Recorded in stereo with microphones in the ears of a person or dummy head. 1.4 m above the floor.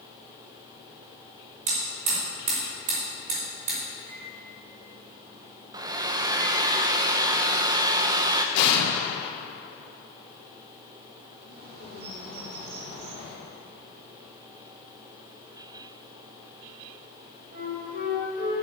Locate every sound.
1.7 s hammering: 40° right (ahead or behind), 5 m
4.0 s a microwave: 40° right (ahead or behind), 5 m
5.7 s a hair dryer: 15° right (ahead or behind), 0.8 m
8.6 s an explosion: 65° left (ahead or behind), 2 m
11.4 s a bird: 55° right (ahead or behind), 4 m
17.5 s a flute: 45° right (ahead or behind), 3 m